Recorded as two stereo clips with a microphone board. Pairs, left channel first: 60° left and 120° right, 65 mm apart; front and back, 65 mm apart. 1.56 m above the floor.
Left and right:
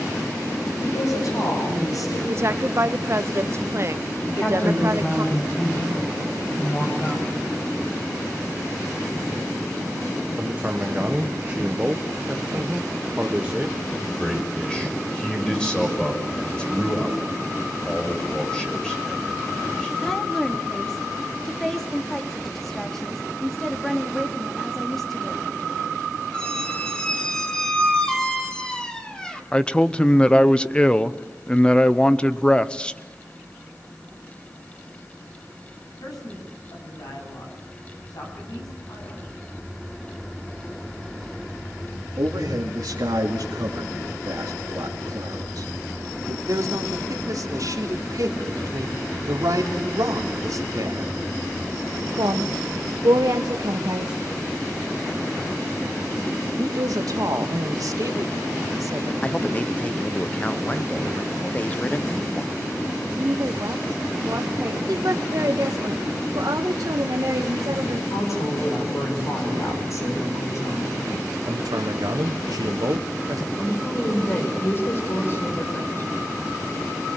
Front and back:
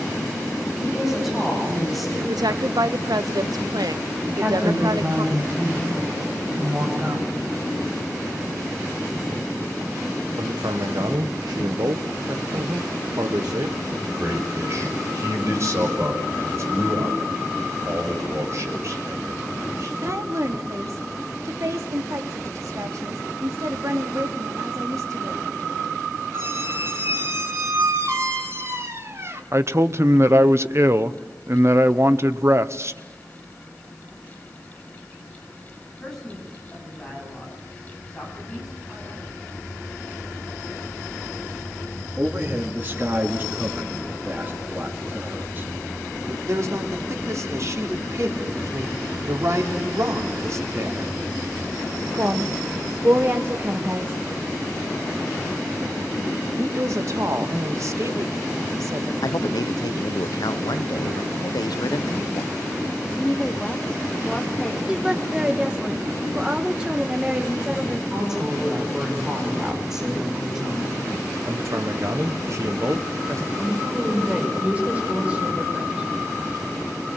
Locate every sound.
0.8 s a woman speaking: 90° left, 9 m
2.3 s a woman speaking: 170° right, 0.6 m
4.2 s a woman speaking: 120° left, 7.5 m
10.4 s a man speaking: 175° left, 1.1 m
14.1 s a man speaking: 140° left, 6 m
20.0 s a woman speaking: 145° left, 2.5 m
26.3 s a squeak: 140° left, 2 m
29.5 s a man speaking: 135° left, 0.9 m
36.0 s a man speaking: 80° left, 9.5 m
42.2 s a man speaking: 120° right, 2.5 m
46.5 s a man speaking: 140° right, 3 m
52.2 s a woman speaking: 125° right, 1.1 m
56.6 s a woman speaking: 145° right, 1.4 m
59.2 s a man speaking: 5° right, 0.8 m
63.1 s a woman speaking: 80° right, 0.9 m
64.9 s a woman speaking: 105° right, 1.1 m
68.1 s a woman speaking: 100° left, 6.5 m
71.5 s a man speaking: 140° right, 0.8 m
73.6 s a woman speaking: 110° left, 6 m